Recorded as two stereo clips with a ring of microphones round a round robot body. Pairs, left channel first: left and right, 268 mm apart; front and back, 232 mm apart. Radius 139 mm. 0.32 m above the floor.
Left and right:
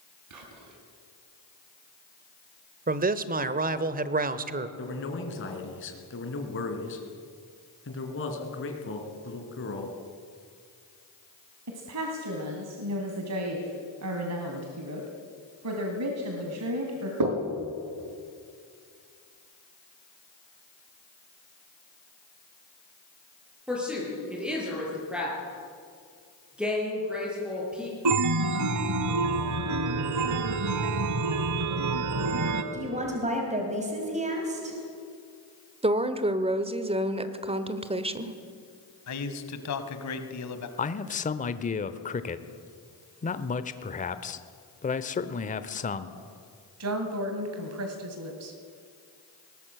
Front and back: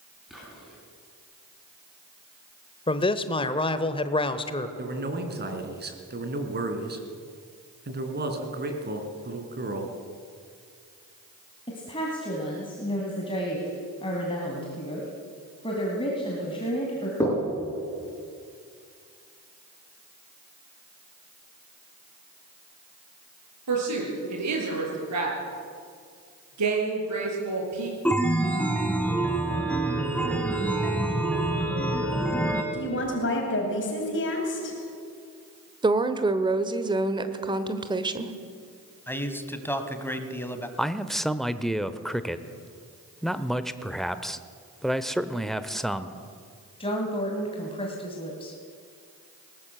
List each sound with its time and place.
0.3 s whispering: 90° right, 4 m
2.9 s a man speaking: 55° right, 1.0 m
4.8 s a man speaking: 135° left, 3.5 m
11.7 s a woman speaking: 70° right, 2.5 m
17.2 s knocking: 80° right, 5.5 m
23.7 s a woman speaking: 175° right, 7.5 m
28.1 s a chime: 85° right, 1.3 m
32.7 s a woman speaking: 30° right, 2.5 m
35.8 s a woman speaking: 130° right, 1.2 m
39.1 s a man speaking: 80° left, 2 m
40.8 s a man speaking: 85° left, 0.9 m
46.8 s a woman speaking: 70° right, 2 m